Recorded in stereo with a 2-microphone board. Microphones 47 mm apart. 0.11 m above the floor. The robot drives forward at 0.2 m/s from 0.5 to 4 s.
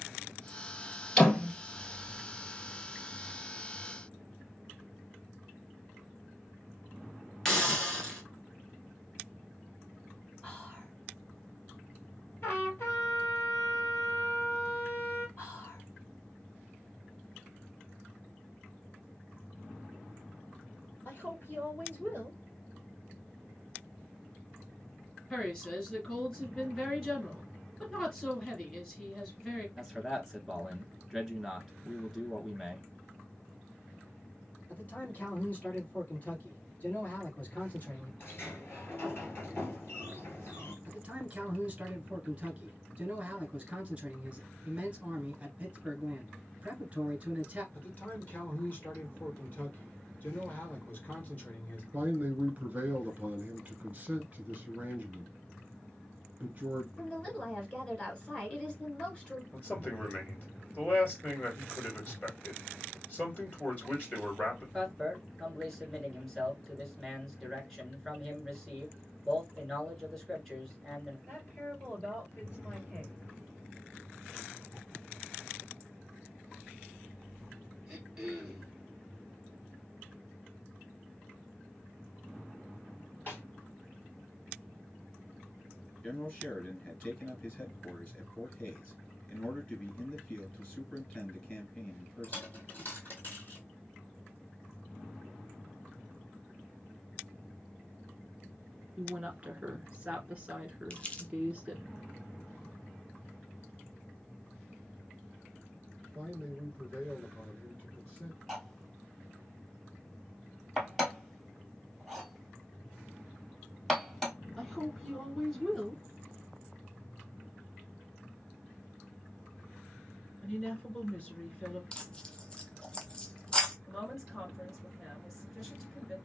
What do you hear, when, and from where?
1.2 s a door slam: 15° left (ahead or behind), 1.9 m
7.5 s a hiss: 10° left (ahead or behind), 1.0 m
10.4 s whispering: 25° left (ahead or behind), 2.0 m
12.4 s a trumpet: 55° left (ahead or behind), 1.8 m
15.4 s whispering: 50° left (ahead or behind), 1.9 m
21.1 s a woman speaking: 45° left (ahead or behind), 1.8 m
25.3 s a woman speaking: 15° left (ahead or behind), 1.5 m
29.8 s a man speaking: centre (ahead or behind), 1.3 m
34.7 s a man speaking: 35° left (ahead or behind), 1.5 m
38.2 s a sliding door: 45° left (ahead or behind), 1.9 m
40.9 s a man speaking: 25° right (ahead or behind), 1.2 m
47.7 s a man speaking: 40° left (ahead or behind), 1.4 m
51.9 s a man speaking: 25° right (ahead or behind), 1.4 m
57.0 s a woman speaking: 25° left (ahead or behind), 1.2 m
59.5 s a man speaking: 35° left (ahead or behind), 1.7 m
64.7 s a man speaking: 5° left (ahead or behind), 1.3 m
71.3 s a woman speaking: 40° left (ahead or behind), 2 m
77.9 s throat clearing: 10° right (ahead or behind), 1.6 m
83.3 s a snare drum: 40° left (ahead or behind), 2 m
86.0 s a man speaking: 30° left (ahead or behind), 1.6 m
92.2 s a dropped coin: 35° left (ahead or behind), 1.4 m
99.0 s a woman speaking: 25° right (ahead or behind), 1.5 m
100.9 s crumpling: 25° left (ahead or behind), 0.5 m
106.1 s a man speaking: 25° left (ahead or behind), 1.9 m
108.5 s cutlery clinking: centre (ahead or behind), 1.6 m
114.6 s a woman speaking: 10° left (ahead or behind), 1.4 m
120.4 s a woman speaking: 25° left (ahead or behind), 1.1 m
121.9 s tearing paper: 20° left (ahead or behind), 0.5 m
123.9 s a woman speaking: 5° right (ahead or behind), 1.3 m